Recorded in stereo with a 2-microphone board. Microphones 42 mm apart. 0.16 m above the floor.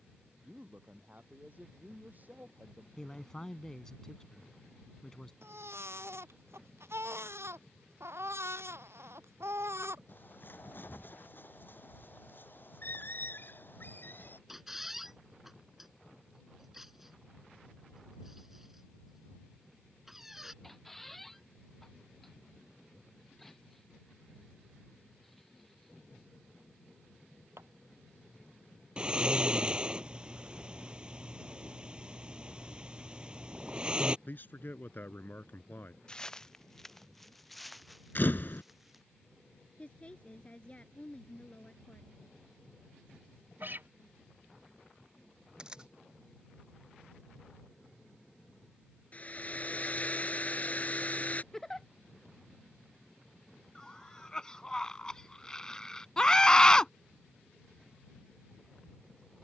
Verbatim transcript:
You look unhappy as if you yourself had been... He lay five days at Tewksbury, which was... Please forget what that remark implied. His case is, as yet, only in the lower court.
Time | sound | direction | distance
0.4 | a man speaking | 45° right (ahead or behind) | ?
3.0 | a man speaking | 15° left (ahead or behind) | ?
5.4 | a baby crying | 85° right | ?
10.1 | a bird | 50° left (ahead or behind) | ?
14.5 | a squeak | 10° right (ahead or behind) | ?
20.6 | a squeak | 5° left (ahead or behind) | ?
27.6 | a clap | 85° right | ?
29.0 | snoring | 25° right (ahead or behind) | ?
34.3 | a man speaking | 50° left (ahead or behind) | ?
36.1 | footsteps | 20° left (ahead or behind) | ?
38.1 | a camera shutter | 50° left (ahead or behind) | ?
39.8 | a woman speaking | 30° left (ahead or behind) | ?
43.6 | a guitar | 50° right (ahead or behind) | ?
45.6 | a camera shutter | 20° right (ahead or behind) | ?
49.1 | a hair dryer | 35° left (ahead or behind) | ?
51.5 | a giggle | 5° left (ahead or behind) | ?
53.8 | a cough | 15° left (ahead or behind) | ?
56.2 | a scream | 20° left (ahead or behind) | ?